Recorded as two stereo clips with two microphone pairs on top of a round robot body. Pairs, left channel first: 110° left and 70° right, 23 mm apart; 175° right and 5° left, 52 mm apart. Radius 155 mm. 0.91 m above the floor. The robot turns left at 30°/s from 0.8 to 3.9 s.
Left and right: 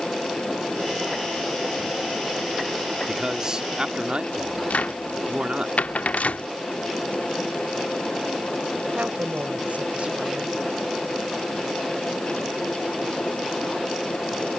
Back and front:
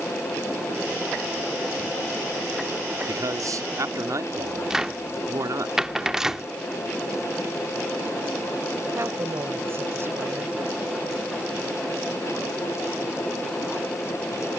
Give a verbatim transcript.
Because after nightfall, we're not. Half an hour.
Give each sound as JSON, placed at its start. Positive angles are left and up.
{"t": 3.1, "sound": "a man speaking", "azimuth_deg": 5}
{"t": 4.7, "sound": "a cupboard door", "azimuth_deg": 90}
{"t": 8.9, "sound": "a woman speaking", "azimuth_deg": -40}